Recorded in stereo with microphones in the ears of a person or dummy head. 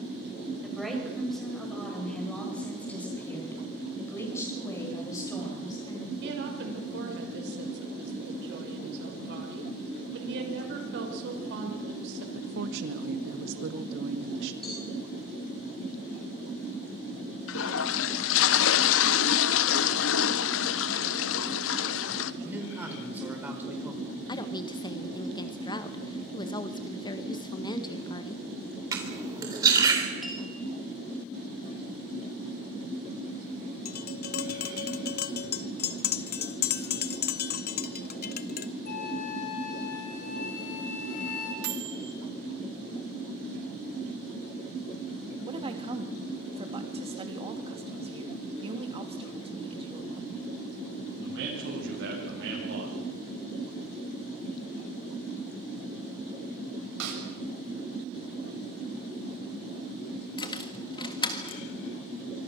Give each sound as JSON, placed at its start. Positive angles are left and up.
{"t": 0.6, "sound": "a woman speaking", "side_deg": 0, "distance_m": 7.5}
{"t": 6.2, "sound": "a woman speaking", "side_deg": -65, "distance_m": 6.5}
{"t": 12.3, "sound": "a woman speaking", "side_deg": -70, "distance_m": 1.8}
{"t": 14.6, "sound": "a cowbell", "side_deg": 30, "distance_m": 9.0}
{"t": 17.5, "sound": "a toilet flushing", "side_deg": 75, "distance_m": 1.0}
{"t": 22.4, "sound": "a man speaking", "side_deg": -10, "distance_m": 5.0}
{"t": 24.3, "sound": "a woman speaking", "side_deg": 25, "distance_m": 1.7}
{"t": 28.9, "sound": "cutlery clinking", "side_deg": -20, "distance_m": 3.5}
{"t": 30.2, "sound": "a clink", "side_deg": 0, "distance_m": 5.0}
{"t": 33.9, "sound": "tapping", "side_deg": 55, "distance_m": 0.9}
{"t": 38.9, "sound": "a flute", "side_deg": 60, "distance_m": 3.5}
{"t": 41.6, "sound": "a microwave", "side_deg": -50, "distance_m": 1.8}
{"t": 45.5, "sound": "a woman speaking", "side_deg": -30, "distance_m": 3.0}
{"t": 51.2, "sound": "a man speaking", "side_deg": -65, "distance_m": 7.0}
{"t": 57.0, "sound": "a snare drum", "side_deg": -85, "distance_m": 6.5}
{"t": 60.4, "sound": "keys jangling", "side_deg": 30, "distance_m": 1.6}